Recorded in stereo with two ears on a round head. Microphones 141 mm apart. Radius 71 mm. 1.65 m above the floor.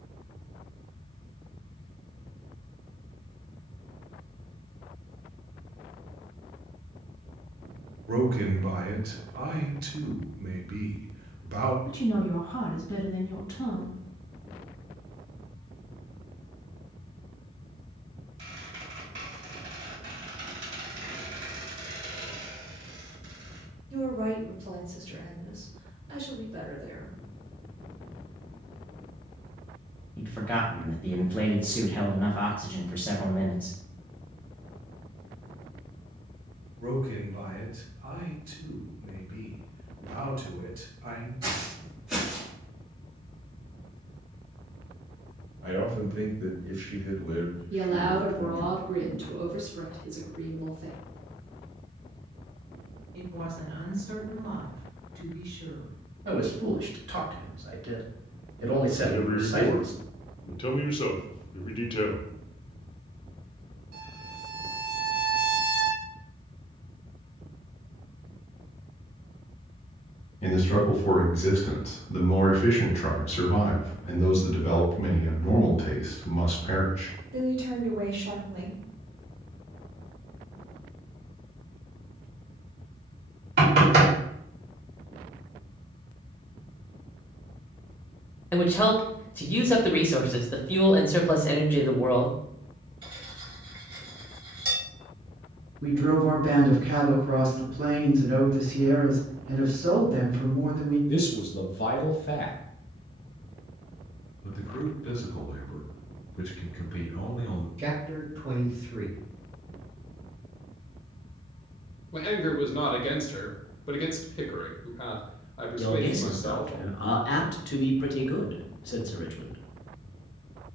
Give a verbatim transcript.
Broken by it, I too may be. Bow. He'd forgotten that the inflated suit held enough oxygen for several minutes. Broken by it, I too may be. Bow to it, I. I often think that if she had lived, He she would allowed a have told you. broad grin to overspread his agreeable face. I was foolish to talk to him as I did. It only set me Whatever you're bored, sightless. then tell me yourself, every detail. In the struggle for existence, the more efficient tribes survive, and those that develop many abnormal tastes must perish. and which help to use up the resources, the fuel and surplus energy of the world. We drove our band of cattle across the plains and over the Sierras and have sold them for more than we. This was the vital fact. But the crude physical labor, which can compete only on the. Chapter twenty-three. Your guesses, Doctor, are apt to be pretty good, said Sir Richmond.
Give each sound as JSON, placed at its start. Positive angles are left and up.
{"t": 8.1, "sound": "a man speaking", "side_deg": -65, "distance_m": 0.7}
{"t": 11.8, "sound": "a woman speaking", "side_deg": 25, "distance_m": 1.4}
{"t": 18.4, "sound": "a squeak", "side_deg": -40, "distance_m": 1.8}
{"t": 23.9, "sound": "a woman speaking", "side_deg": -60, "distance_m": 1.4}
{"t": 30.2, "sound": "a man speaking", "side_deg": 10, "distance_m": 0.6}
{"t": 36.8, "sound": "a man speaking", "side_deg": -55, "distance_m": 1.7}
{"t": 41.4, "sound": "footsteps", "side_deg": -30, "distance_m": 2.0}
{"t": 45.6, "sound": "a man speaking", "side_deg": -80, "distance_m": 1.2}
{"t": 47.7, "sound": "a woman speaking", "side_deg": -75, "distance_m": 1.9}
{"t": 53.1, "sound": "a woman speaking", "side_deg": -65, "distance_m": 1.6}
{"t": 56.2, "sound": "a man speaking", "side_deg": -80, "distance_m": 1.7}
{"t": 58.9, "sound": "a man speaking", "side_deg": 35, "distance_m": 0.5}
{"t": 63.9, "sound": "a violin", "side_deg": -75, "distance_m": 0.8}
{"t": 70.4, "sound": "a man speaking", "side_deg": 45, "distance_m": 1.1}
{"t": 77.3, "sound": "a woman speaking", "side_deg": -70, "distance_m": 1.5}
{"t": 83.6, "sound": "knocking", "side_deg": -70, "distance_m": 1.7}
{"t": 88.5, "sound": "a man speaking", "side_deg": 15, "distance_m": 0.5}
{"t": 93.0, "sound": "cutlery clinking", "side_deg": -35, "distance_m": 1.5}
{"t": 95.8, "sound": "a woman speaking", "side_deg": -70, "distance_m": 1.9}
{"t": 101.1, "sound": "a man speaking", "side_deg": 70, "distance_m": 0.9}
{"t": 104.4, "sound": "a man speaking", "side_deg": 85, "distance_m": 0.9}
{"t": 107.8, "sound": "a man speaking", "side_deg": -40, "distance_m": 1.1}
{"t": 112.1, "sound": "a man speaking", "side_deg": 35, "distance_m": 0.7}
{"t": 115.8, "sound": "a man speaking", "side_deg": 75, "distance_m": 0.6}